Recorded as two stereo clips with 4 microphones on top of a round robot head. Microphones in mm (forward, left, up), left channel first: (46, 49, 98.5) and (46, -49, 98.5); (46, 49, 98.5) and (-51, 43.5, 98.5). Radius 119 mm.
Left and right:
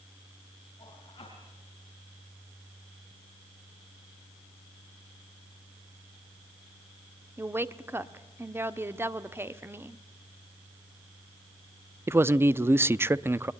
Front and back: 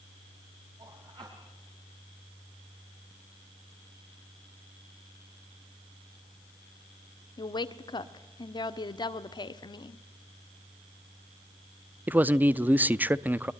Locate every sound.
0.8 s a man speaking: 140° left, 4.5 m
7.4 s a woman speaking: 25° right, 1.5 m
12.1 s a man speaking: 125° right, 0.7 m